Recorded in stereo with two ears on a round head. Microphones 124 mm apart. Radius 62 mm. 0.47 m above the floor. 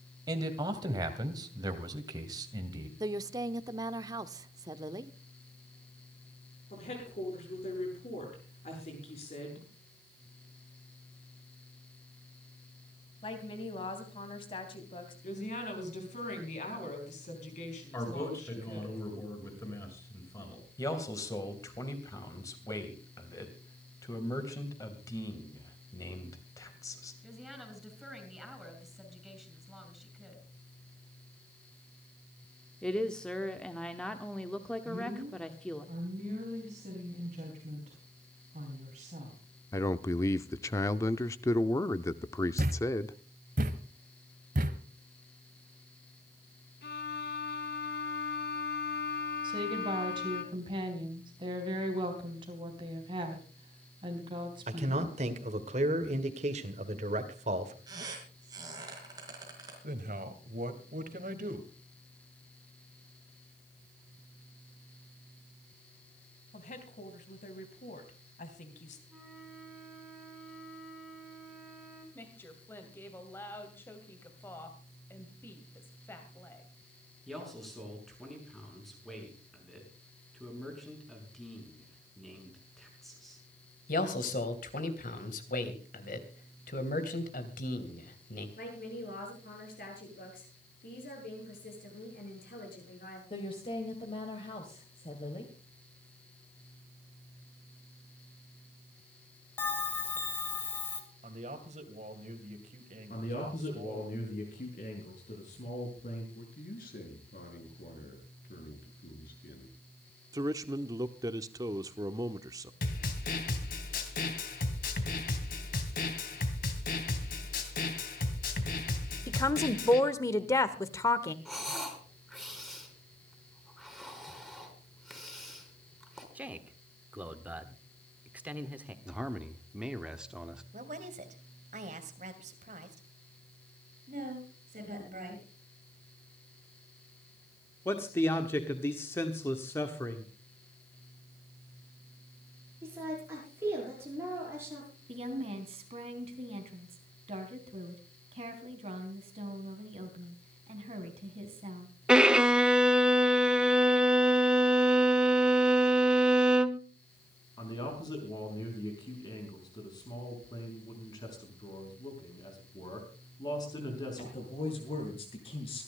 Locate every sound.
0.3 s a man speaking: 30° right (ahead or behind), 2 m
3.0 s a woman speaking: 30° right (ahead or behind), 0.8 m
6.7 s a woman speaking: 45° left (ahead or behind), 8 m
13.2 s a woman speaking: 35° left (ahead or behind), 3.5 m
15.2 s a woman speaking: 55° left (ahead or behind), 5.5 m
17.9 s a man speaking: 25° left (ahead or behind), 7 m
20.8 s a man speaking: 25° left (ahead or behind), 3 m
27.2 s a woman speaking: 5° left (ahead or behind), 4.5 m
32.8 s a woman speaking: 5° left (ahead or behind), 1.3 m
34.9 s a woman speaking: 55° right (ahead or behind), 4.5 m
39.7 s a man speaking: 20° left (ahead or behind), 0.7 m
42.6 s a thud: 65° right (ahead or behind), 1.3 m
46.8 s a violin: 85° left, 2.5 m
49.4 s a woman speaking: 40° right (ahead or behind), 4.5 m
54.7 s a man speaking: 55° right (ahead or behind), 2 m
57.9 s a squeak: 30° right (ahead or behind), 5 m
59.8 s a man speaking: 70° right (ahead or behind), 2.5 m
66.5 s a woman speaking: 60° left (ahead or behind), 3.5 m
69.1 s a flute: 5° right (ahead or behind), 4 m
72.2 s a woman speaking: 15° left (ahead or behind), 2.5 m
77.3 s a man speaking: centre (ahead or behind), 6.5 m
83.9 s a man speaking: 65° left (ahead or behind), 3 m
88.6 s a woman speaking: 80° left, 9.5 m
93.3 s a woman speaking: 40° left (ahead or behind), 2.5 m
99.6 s a bell: 15° left (ahead or behind), 3 m
101.2 s a man speaking: 55° right (ahead or behind), 3 m
103.1 s a man speaking: 60° left (ahead or behind), 6 m
106.3 s a man speaking: 75° left (ahead or behind), 6.5 m
110.3 s a man speaking: 25° right (ahead or behind), 0.9 m
112.8 s a snare drum: 75° left (ahead or behind), 3 m
119.3 s a woman speaking: 25° left (ahead or behind), 1.3 m
121.5 s breathing: 5° left (ahead or behind), 4 m
126.3 s a man speaking: 10° right (ahead or behind), 1.5 m
129.1 s a man speaking: 5° right (ahead or behind), 1.2 m
130.7 s a woman speaking: 60° right (ahead or behind), 2.5 m
134.1 s a woman speaking: 65° right (ahead or behind), 9.5 m
137.8 s a man speaking: 20° left (ahead or behind), 1.4 m
142.8 s a woman speaking: 20° right (ahead or behind), 9 m
145.1 s a woman speaking: 45° right (ahead or behind), 3.5 m
152.1 s a violin: 5° right (ahead or behind), 0.6 m
157.6 s a man speaking: 30° left (ahead or behind), 6 m
164.2 s a man speaking: 40° left (ahead or behind), 6 m